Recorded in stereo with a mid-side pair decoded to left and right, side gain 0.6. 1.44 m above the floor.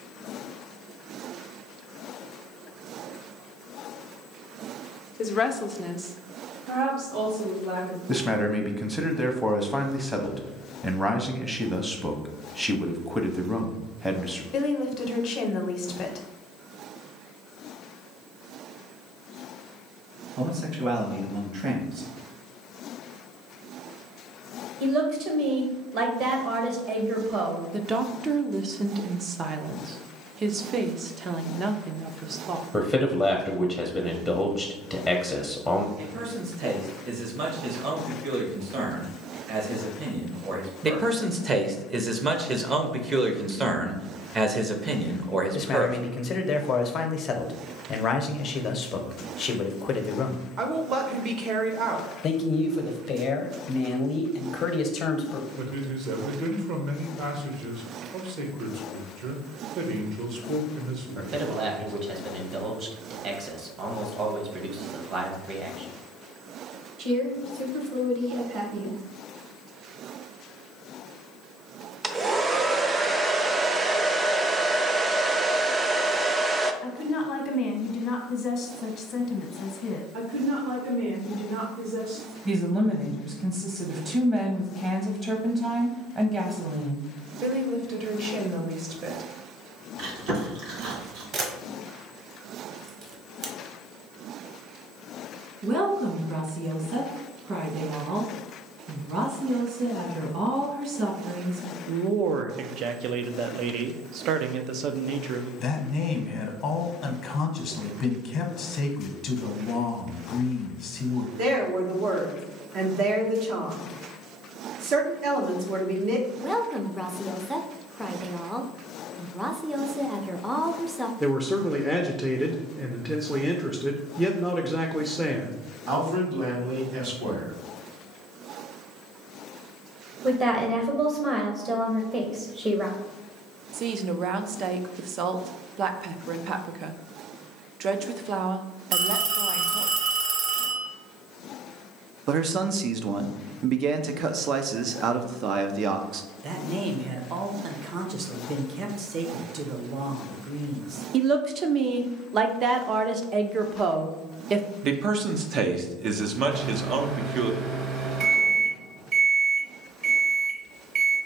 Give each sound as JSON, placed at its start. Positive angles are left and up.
{"t": 5.2, "sound": "a woman speaking", "azimuth_deg": 45, "distance_m": 0.7}
{"t": 8.1, "sound": "a man speaking", "azimuth_deg": 0, "distance_m": 0.8}
{"t": 14.5, "sound": "a woman speaking", "azimuth_deg": 55, "distance_m": 0.9}
{"t": 20.4, "sound": "a man speaking", "azimuth_deg": -60, "distance_m": 1.6}
{"t": 24.8, "sound": "a woman speaking", "azimuth_deg": -55, "distance_m": 1.3}
{"t": 27.7, "sound": "a woman speaking", "azimuth_deg": -40, "distance_m": 0.7}
{"t": 32.7, "sound": "a man speaking", "azimuth_deg": 10, "distance_m": 0.7}
{"t": 36.0, "sound": "a man speaking", "azimuth_deg": -65, "distance_m": 1.6}
{"t": 40.8, "sound": "a man speaking", "azimuth_deg": -30, "distance_m": 0.8}
{"t": 45.5, "sound": "a man speaking", "azimuth_deg": 45, "distance_m": 0.8}
{"t": 50.6, "sound": "a woman speaking", "azimuth_deg": -50, "distance_m": 1.0}
{"t": 52.2, "sound": "a man speaking", "azimuth_deg": 50, "distance_m": 0.9}
{"t": 55.5, "sound": "a man speaking", "azimuth_deg": -60, "distance_m": 1.2}
{"t": 61.1, "sound": "a man speaking", "azimuth_deg": -50, "distance_m": 1.3}
{"t": 67.0, "sound": "a woman speaking", "azimuth_deg": -55, "distance_m": 1.4}
{"t": 72.0, "sound": "a hair dryer", "azimuth_deg": -25, "distance_m": 0.5}
{"t": 76.8, "sound": "a woman speaking", "azimuth_deg": 50, "distance_m": 1.0}
{"t": 80.1, "sound": "a woman speaking", "azimuth_deg": -65, "distance_m": 1.2}
{"t": 82.5, "sound": "a woman speaking", "azimuth_deg": -35, "distance_m": 1.0}
{"t": 87.4, "sound": "a woman speaking", "azimuth_deg": -50, "distance_m": 1.2}
{"t": 90.0, "sound": "chewing", "azimuth_deg": -65, "distance_m": 2.0}
{"t": 91.3, "sound": "a camera shutter", "azimuth_deg": -45, "distance_m": 1.1}
{"t": 95.6, "sound": "a woman speaking", "azimuth_deg": -50, "distance_m": 1.6}
{"t": 101.9, "sound": "a man speaking", "azimuth_deg": -60, "distance_m": 0.6}
{"t": 105.6, "sound": "a man speaking", "azimuth_deg": 50, "distance_m": 1.0}
{"t": 111.4, "sound": "a woman speaking", "azimuth_deg": -70, "distance_m": 1.0}
{"t": 116.4, "sound": "a woman speaking", "azimuth_deg": -5, "distance_m": 0.6}
{"t": 121.2, "sound": "a man speaking", "azimuth_deg": 0, "distance_m": 0.6}
{"t": 125.9, "sound": "a man speaking", "azimuth_deg": -65, "distance_m": 2.0}
{"t": 130.2, "sound": "a woman speaking", "azimuth_deg": -30, "distance_m": 0.9}
{"t": 133.7, "sound": "a woman speaking", "azimuth_deg": -55, "distance_m": 0.5}
{"t": 138.9, "sound": "a phone ringing", "azimuth_deg": -65, "distance_m": 1.1}
{"t": 142.3, "sound": "a man speaking", "azimuth_deg": -55, "distance_m": 0.5}
{"t": 146.4, "sound": "a man speaking", "azimuth_deg": -50, "distance_m": 1.0}
{"t": 151.1, "sound": "a woman speaking", "azimuth_deg": -40, "distance_m": 0.6}
{"t": 154.8, "sound": "a man speaking", "azimuth_deg": -55, "distance_m": 0.6}
{"t": 156.5, "sound": "a microwave", "azimuth_deg": -50, "distance_m": 1.2}